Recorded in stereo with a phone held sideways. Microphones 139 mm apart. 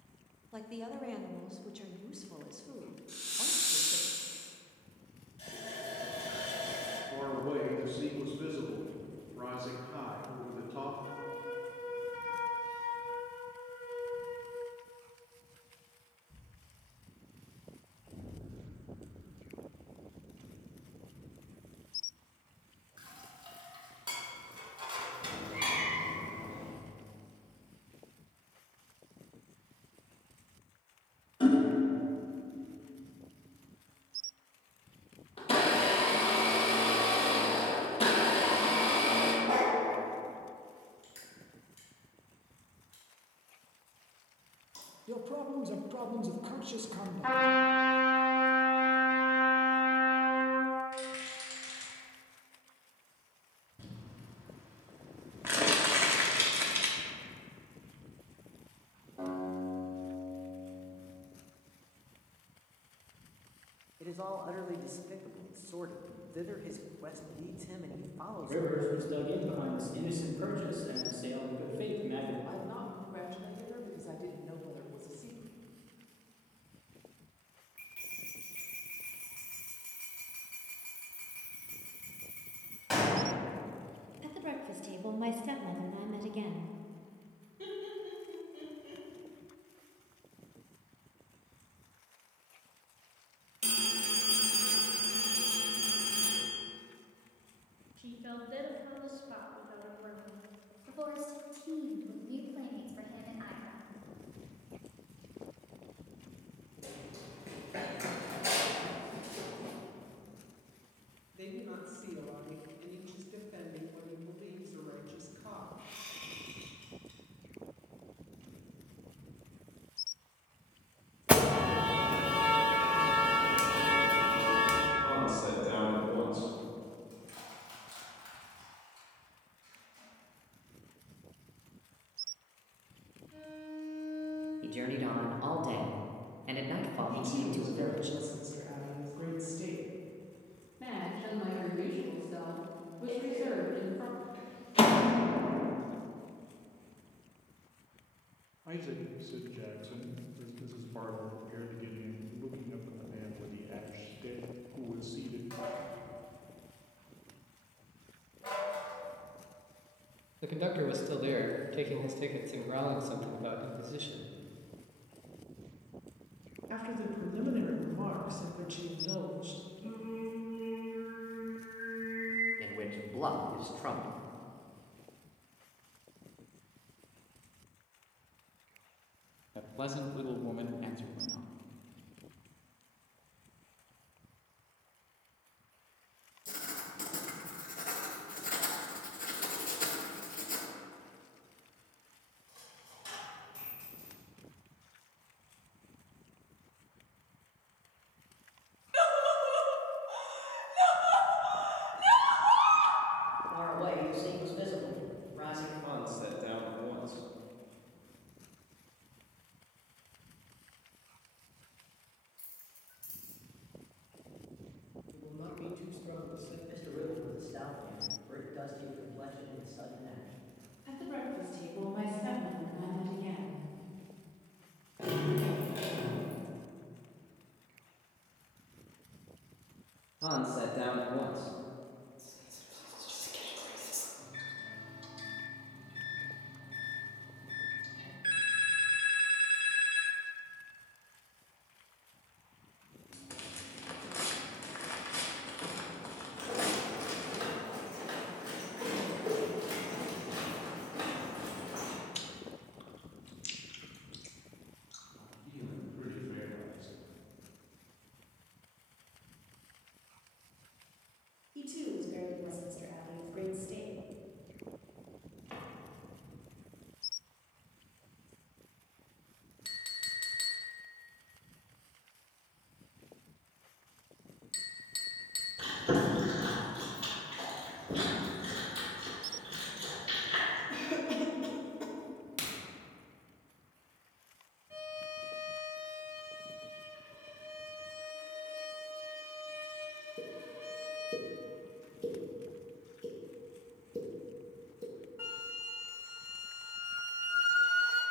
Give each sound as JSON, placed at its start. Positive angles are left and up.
{"t": 0.5, "sound": "a woman speaking", "side_deg": -5, "distance_m": 0.6}
{"t": 3.1, "sound": "a hiss", "side_deg": 5, "distance_m": 1.8}
{"t": 5.4, "sound": "a running tap", "side_deg": 45, "distance_m": 1.5}
{"t": 7.1, "sound": "a man speaking", "side_deg": -15, "distance_m": 0.8}
{"t": 11.0, "sound": "a flute", "side_deg": 75, "distance_m": 0.9}
{"t": 16.3, "sound": "a thud", "side_deg": -50, "distance_m": 1.8}
{"t": 18.0, "sound": "an explosion", "side_deg": -60, "distance_m": 1.0}
{"t": 23.0, "sound": "dishes clattering", "side_deg": -35, "distance_m": 0.9}
{"t": 25.2, "sound": "a cat meowing", "side_deg": -10, "distance_m": 1.8}
{"t": 31.4, "sound": "hammering", "side_deg": 35, "distance_m": 0.9}
{"t": 35.4, "sound": "a blender", "side_deg": 45, "distance_m": 1.0}
{"t": 39.4, "sound": "a dog barking", "side_deg": -60, "distance_m": 1.8}
{"t": 41.0, "sound": "crushing", "side_deg": 50, "distance_m": 1.8}
{"t": 45.1, "sound": "a man speaking", "side_deg": -45, "distance_m": 0.5}
{"t": 47.2, "sound": "a trumpet", "side_deg": 10, "distance_m": 1.4}
{"t": 50.9, "sound": "a rattle", "side_deg": -30, "distance_m": 1.6}
{"t": 53.8, "sound": "crumpling", "side_deg": -15, "distance_m": 0.8}
{"t": 59.2, "sound": "a guitar", "side_deg": -25, "distance_m": 1.6}
{"t": 64.0, "sound": "a man speaking", "side_deg": -15, "distance_m": 0.5}
{"t": 68.5, "sound": "a man speaking", "side_deg": -75, "distance_m": 1.1}
{"t": 72.5, "sound": "a woman speaking", "side_deg": 20, "distance_m": 0.9}
{"t": 77.8, "sound": "cutlery clinking", "side_deg": 10, "distance_m": 1.6}
{"t": 82.9, "sound": "a gunshot", "side_deg": 0, "distance_m": 2.0}
{"t": 84.2, "sound": "a woman speaking", "side_deg": -65, "distance_m": 0.5}
{"t": 87.6, "sound": "laughter", "side_deg": -80, "distance_m": 1.7}
{"t": 93.6, "sound": "a phone ringing", "side_deg": -55, "distance_m": 1.1}
{"t": 98.0, "sound": "a woman speaking", "side_deg": -80, "distance_m": 0.7}
{"t": 100.9, "sound": "a woman speaking", "side_deg": -25, "distance_m": 1.1}
{"t": 106.8, "sound": "running footsteps", "side_deg": -25, "distance_m": 1.7}
{"t": 111.3, "sound": "a woman speaking", "side_deg": -55, "distance_m": 0.9}
{"t": 115.8, "sound": "a whoosh", "side_deg": 10, "distance_m": 1.2}
{"t": 121.3, "sound": "an alarm", "side_deg": -10, "distance_m": 0.7}
{"t": 125.0, "sound": "a man speaking", "side_deg": 85, "distance_m": 2.0}
{"t": 127.1, "sound": "crushing", "side_deg": -35, "distance_m": 2.0}
{"t": 133.3, "sound": "a violin", "side_deg": 5, "distance_m": 1.2}
{"t": 134.6, "sound": "a man speaking", "side_deg": -60, "distance_m": 0.7}
{"t": 137.1, "sound": "a woman speaking", "side_deg": -50, "distance_m": 1.2}
{"t": 140.8, "sound": "a woman speaking", "side_deg": 15, "distance_m": 1.1}
{"t": 143.1, "sound": "a door slam", "side_deg": 45, "distance_m": 0.9}
{"t": 148.7, "sound": "a man speaking", "side_deg": -25, "distance_m": 0.8}
{"t": 155.5, "sound": "dishes clattering", "side_deg": 35, "distance_m": 1.3}
{"t": 160.4, "sound": "a man speaking", "side_deg": -60, "distance_m": 0.5}
{"t": 166.7, "sound": "a woman speaking", "side_deg": -65, "distance_m": 0.8}
{"t": 169.8, "sound": "singing", "side_deg": 60, "distance_m": 1.6}
{"t": 172.6, "sound": "a man speaking", "side_deg": 10, "distance_m": 0.8}
{"t": 179.6, "sound": "a man speaking", "side_deg": 45, "distance_m": 0.5}
{"t": 186.4, "sound": "writing", "side_deg": 75, "distance_m": 0.6}
{"t": 192.5, "sound": "a dropped coin", "side_deg": -35, "distance_m": 2.0}
{"t": 198.9, "sound": "a scream", "side_deg": -50, "distance_m": 0.5}
{"t": 203.5, "sound": "a man speaking", "side_deg": 45, "distance_m": 2.0}
{"t": 205.8, "sound": "a man speaking", "side_deg": -75, "distance_m": 0.9}
{"t": 212.4, "sound": "keys jangling", "side_deg": 30, "distance_m": 1.5}
{"t": 215.1, "sound": "a man speaking", "side_deg": 60, "distance_m": 0.9}
{"t": 216.7, "sound": "a man speaking", "side_deg": -10, "distance_m": 2.5}
{"t": 220.8, "sound": "a woman speaking", "side_deg": 30, "distance_m": 1.4}
{"t": 225.0, "sound": "dripping", "side_deg": -20, "distance_m": 1.7}
{"t": 230.2, "sound": "a man speaking", "side_deg": 50, "distance_m": 0.6}
{"t": 232.2, "sound": "whispering", "side_deg": -45, "distance_m": 1.4}
{"t": 234.2, "sound": "a microwave", "side_deg": -45, "distance_m": 0.9}
{"t": 238.2, "sound": "a phone ringing", "side_deg": -35, "distance_m": 0.6}
{"t": 243.1, "sound": "tearing paper", "side_deg": 20, "distance_m": 0.8}
{"t": 246.4, "sound": "a rattle", "side_deg": -30, "distance_m": 2.0}
{"t": 252.2, "sound": "chewing", "side_deg": 50, "distance_m": 0.6}
{"t": 255.2, "sound": "a man speaking", "side_deg": 40, "distance_m": 1.9}
{"t": 261.6, "sound": "a woman speaking", "side_deg": -80, "distance_m": 1.4}
{"t": 265.5, "sound": "a drawer", "side_deg": 10, "distance_m": 1.5}
{"t": 269.6, "sound": "a clink", "side_deg": 40, "distance_m": 0.6}
{"t": 275.6, "sound": "chewing", "side_deg": -45, "distance_m": 2.0}
{"t": 280.7, "sound": "a cough", "side_deg": 10, "distance_m": 1.1}
{"t": 282.4, "sound": "a crack", "side_deg": -55, "distance_m": 1.5}
{"t": 284.7, "sound": "a violin", "side_deg": -20, "distance_m": 0.7}
{"t": 290.2, "sound": "a pop", "side_deg": -25, "distance_m": 1.0}
{"t": 295.2, "sound": "a flute", "side_deg": -20, "distance_m": 1.3}